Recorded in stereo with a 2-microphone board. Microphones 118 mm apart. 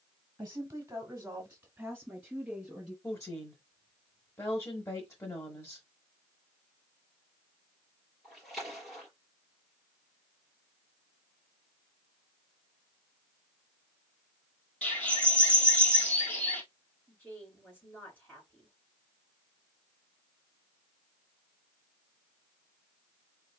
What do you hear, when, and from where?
0.4 s a woman speaking: 25° right (ahead or behind), 1.3 m; by 2.9 s centre (ahead or behind), 2.5 m
3.0 s a woman speaking: 25° left (ahead or behind), 1.1 m
8.2 s a splash: centre (ahead or behind), 3.5 m
14.8 s a bird: 10° left (ahead or behind), 2 m
17.1 s a woman speaking: 15° left (ahead or behind), 3.5 m